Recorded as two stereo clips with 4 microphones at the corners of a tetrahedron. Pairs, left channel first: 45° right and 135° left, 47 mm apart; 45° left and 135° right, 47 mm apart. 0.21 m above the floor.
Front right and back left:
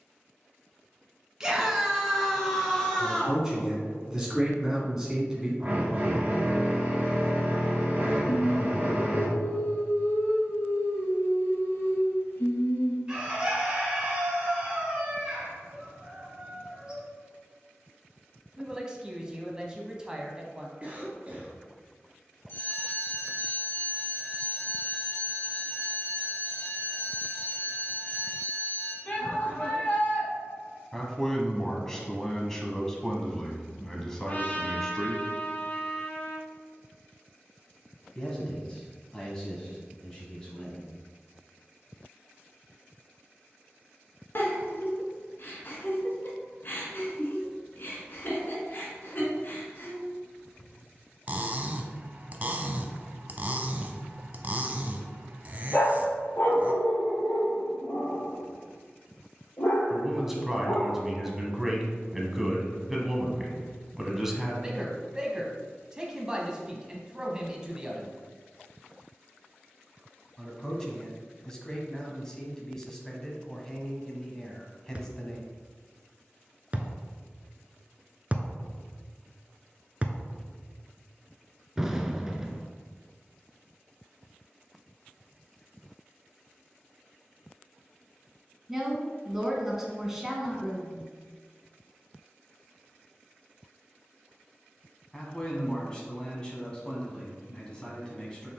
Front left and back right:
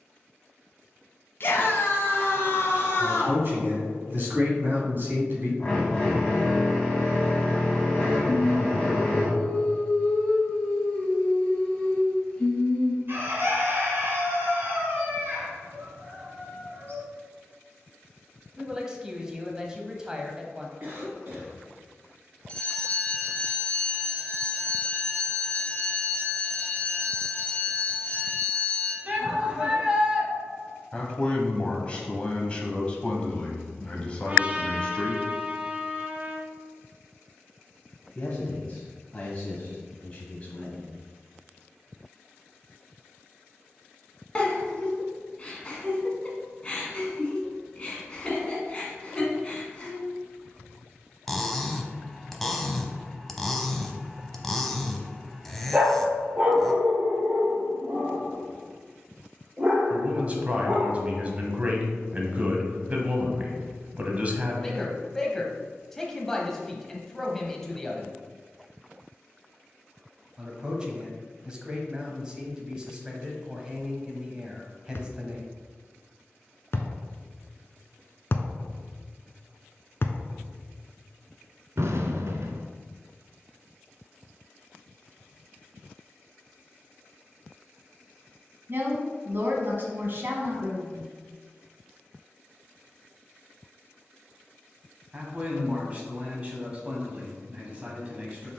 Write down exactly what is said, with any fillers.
I'll quote you again. This great mountain seemed to be. We will excuse you and let you retire at once. Halfway in the march, the land showed up splendidly, and I decided to make straight. He hesitates. I insist, and she gives way. A woman's pride towards me has been great and good and womanly, but it has had... Baker! Baker! Take him by his feet and throw him into the oven. On approaching it, this great mountain seemed to be suspended or hanging in the air, hence the name. No, Lord Luxmore shall not ruin me. Halfway in the march, the land showed up splendidly, and I decided to make straight.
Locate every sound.
1.4 s a scream: 65° left, 1.8 m; by 3.4 s 25° left, 2 m
3.0 s a man speaking: 155° right, 2.0 m
5.6 s a drill: 110° left, 1.8 m
8.3 s singing: 25° right, 1.3 m
13.1 s a bird: 155° right, 2 m
18.6 s a woman speaking: 175° left, 1.0 m
20.8 s a cough: 175° right, 1.7 m
22.5 s a bell: 15° right, 1.4 m
29.1 s a shout: 75° right, 1.7 m
30.9 s a man speaking: 25° left, 1.2 m
34.2 s a trumpet: 85° right, 1.1 m
38.1 s a man speaking: 15° left, 1.2 m
44.4 s a giggle: 25° right, 1.5 m
51.3 s cutlery clinking: 130° left, 0.7 m
55.7 s a dog barking: 75° right, 1.3 m
59.9 s a man speaking: 150° right, 1.1 m
64.6 s a man speaking: 110° left, 1.0 m
70.4 s a man speaking: 100° right, 1.2 m
75.0 s a thud: 80° left, 0.7 m
81.8 s an explosion: 145° right, 0.6 m
88.7 s a woman speaking: 145° right, 1.5 m
95.1 s a man speaking: 100° right, 1.7 m